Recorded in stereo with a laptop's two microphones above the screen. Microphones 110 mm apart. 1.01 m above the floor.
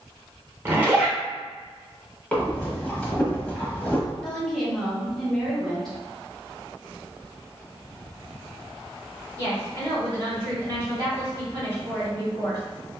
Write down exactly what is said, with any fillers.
Helen came home, and Mary went. Yes, I know it was an untruth, and I shall doubtless be punished for it in due course.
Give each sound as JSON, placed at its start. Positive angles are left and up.
{"t": 0.7, "sound": "a zipper", "side_deg": -20, "distance_m": 1.0}
{"t": 2.3, "sound": "breathing", "side_deg": 10, "distance_m": 1.0}
{"t": 4.2, "sound": "a woman speaking", "side_deg": 5, "distance_m": 1.0}
{"t": 9.4, "sound": "a woman speaking", "side_deg": -45, "distance_m": 1.5}